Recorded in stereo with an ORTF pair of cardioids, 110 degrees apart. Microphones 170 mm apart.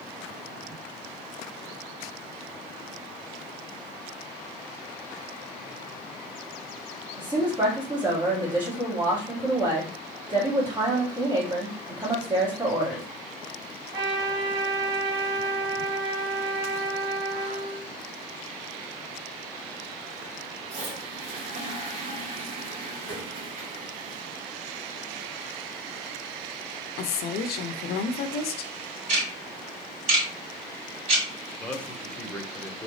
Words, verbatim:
As soon as breakfast was over and the dishes were washed and put away, Debbie would tie on a clean apron and come upstairs for orders. A sage and fiddling focused?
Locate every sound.
7.2 s a woman speaking: 30° right, 2.5 m
13.9 s a trumpet: 50° right, 3 m
20.7 s a toilet flushing: 60° right, 2.5 m
27.0 s a woman speaking: 70° left, 0.7 m
29.1 s ticking: 45° right, 3 m
31.6 s a man speaking: 10° left, 1.2 m